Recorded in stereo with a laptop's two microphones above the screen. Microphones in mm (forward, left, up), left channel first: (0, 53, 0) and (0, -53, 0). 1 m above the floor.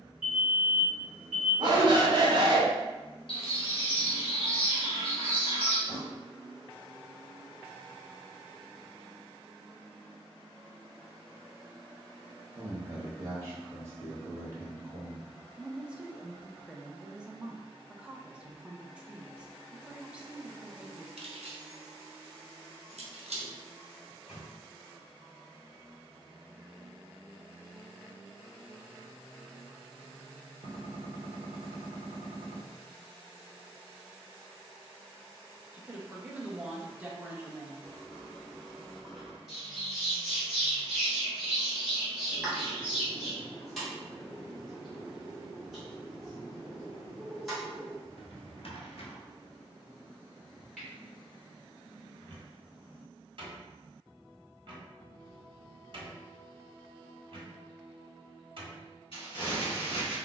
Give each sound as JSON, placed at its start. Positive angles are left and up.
{"t": 0.2, "sound": "a fire alarm", "side_deg": 0, "distance_m": 1.8}
{"t": 1.6, "sound": "a shout", "side_deg": -45, "distance_m": 1.2}
{"t": 3.3, "sound": "a bird", "side_deg": 55, "distance_m": 1.0}
{"t": 5.9, "sound": "a thud", "side_deg": 5, "distance_m": 1.9}
{"t": 12.6, "sound": "a man speaking", "side_deg": -25, "distance_m": 1.6}
{"t": 15.6, "sound": "a woman speaking", "side_deg": -10, "distance_m": 0.7}
{"t": 21.2, "sound": "keys jangling", "side_deg": -80, "distance_m": 0.6}
{"t": 24.1, "sound": "a microwave", "side_deg": -5, "distance_m": 1.0}
{"t": 30.6, "sound": "a gunshot", "side_deg": -65, "distance_m": 0.8}
{"t": 35.7, "sound": "a woman speaking", "side_deg": -15, "distance_m": 1.1}
{"t": 37.8, "sound": "writing", "side_deg": 0, "distance_m": 1.1}
{"t": 39.5, "sound": "a bird", "side_deg": -5, "distance_m": 1.3}
{"t": 42.3, "sound": "a pop", "side_deg": 0, "distance_m": 1.1}
{"t": 48.0, "sound": "a drawer", "side_deg": 60, "distance_m": 0.7}
{"t": 50.8, "sound": "cutlery clinking", "side_deg": 5, "distance_m": 1.5}
{"t": 52.2, "sound": "a cupboard door", "side_deg": -60, "distance_m": 1.5}
{"t": 59.1, "sound": "crumpling", "side_deg": 55, "distance_m": 1.8}